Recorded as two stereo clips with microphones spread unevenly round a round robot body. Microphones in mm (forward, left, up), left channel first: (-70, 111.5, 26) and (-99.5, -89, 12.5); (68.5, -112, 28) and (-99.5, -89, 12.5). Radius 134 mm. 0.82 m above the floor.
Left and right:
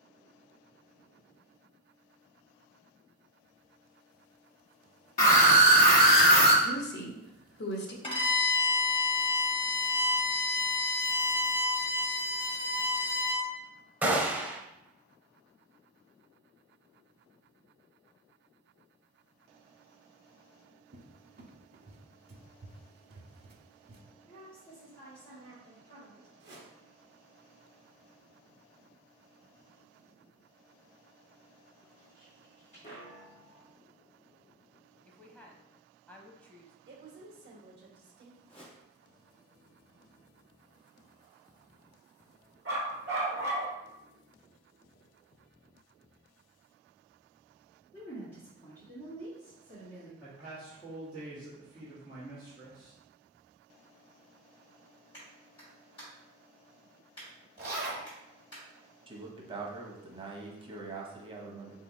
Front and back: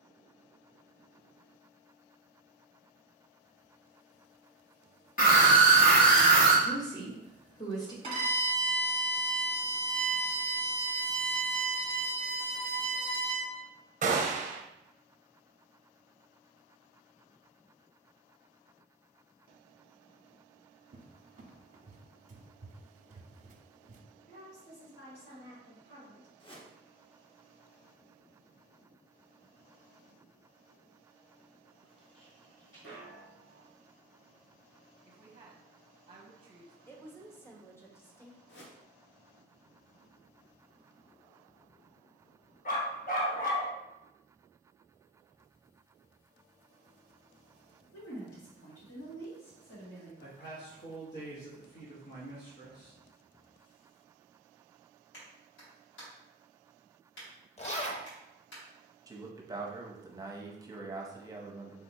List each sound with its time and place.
5.2 s a scream: 25° left, 1.5 m; by 6.5 s 65° left, 1.3 m
6.7 s a woman speaking: 60° left, 0.7 m
8.0 s a violin: 120° left, 0.7 m
14.0 s a gunshot: straight behind, 0.7 m
20.9 s a cupboard door: 140° right, 0.8 m
24.3 s a woman speaking: straight ahead, 2.5 m
26.4 s a whoosh: 70° right, 1.0 m
31.8 s footsteps: 10° left, 0.9 m; by 33.7 s 35° left, 1.7 m
35.0 s a woman speaking: 165° left, 0.8 m
36.9 s a woman speaking: 85° right, 1.1 m
38.5 s a whoosh: 10° left, 0.6 m
42.6 s a dog barking: 45° right, 1.0 m
47.9 s a woman speaking: 15° left, 1.3 m
50.2 s a man speaking: 15° right, 1.3 m
55.1 s a clap: 10° left, 2 m
57.6 s a zipper: 45° right, 0.8 m
59.1 s a man speaking: 140° right, 1.0 m